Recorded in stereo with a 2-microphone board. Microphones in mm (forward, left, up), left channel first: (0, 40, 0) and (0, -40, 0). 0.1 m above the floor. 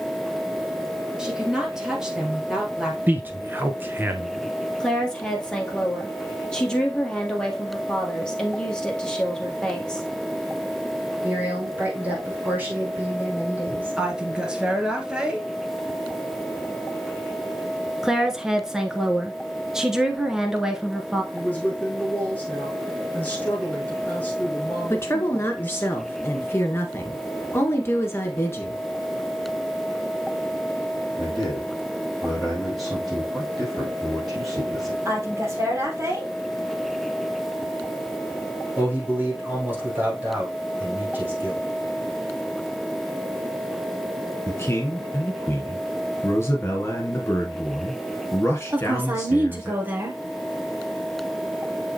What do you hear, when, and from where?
1.2 s a woman speaking: 10° right (ahead or behind), 2.5 m
3.1 s a man speaking: 25° right (ahead or behind), 1.1 m
4.8 s a woman speaking: 10° left (ahead or behind), 2 m
11.2 s a woman speaking: 20° right (ahead or behind), 5.5 m
14.0 s a woman speaking: 10° right (ahead or behind), 1.9 m
18.0 s a woman speaking: 5° right (ahead or behind), 1.1 m
21.3 s a woman speaking: 15° left (ahead or behind), 5 m
24.9 s a woman speaking: 30° left (ahead or behind), 1.4 m
31.2 s a man speaking: 5° right (ahead or behind), 3.5 m
35.0 s a woman speaking: 35° right (ahead or behind), 3.5 m
38.8 s a man speaking: 20° right (ahead or behind), 4.5 m
44.5 s a man speaking: 30° left (ahead or behind), 2.5 m
48.7 s a woman speaking: 25° right (ahead or behind), 2 m